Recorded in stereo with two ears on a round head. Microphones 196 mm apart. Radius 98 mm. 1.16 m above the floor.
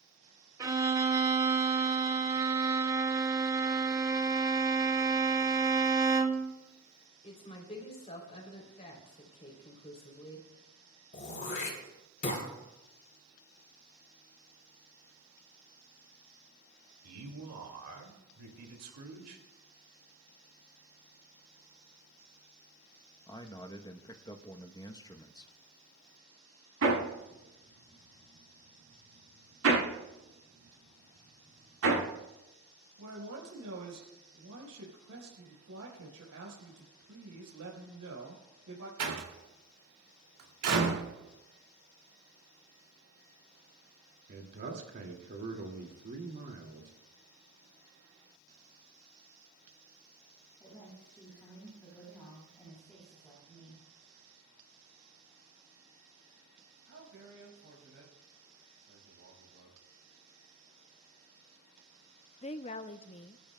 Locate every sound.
0.6 s a violin: 15° right (ahead or behind), 0.7 m
7.2 s a woman speaking: 30° left (ahead or behind), 3 m
11.1 s throat clearing: 40° left (ahead or behind), 3.5 m
17.0 s a man speaking: 80° right, 2.5 m
23.3 s a man speaking: 20° left (ahead or behind), 0.9 m
26.8 s hammering: 70° right (ahead or behind), 7.5 m
33.0 s a man speaking: 80° right, 4.5 m
39.0 s a door slam: 85° right, 2.5 m
44.3 s a man speaking: 50° right (ahead or behind), 2.5 m
50.6 s a woman speaking: 5° left (ahead or behind), 6.5 m
56.9 s a man speaking: 60° right (ahead or behind), 5.5 m
62.4 s a woman speaking: 30° left (ahead or behind), 0.5 m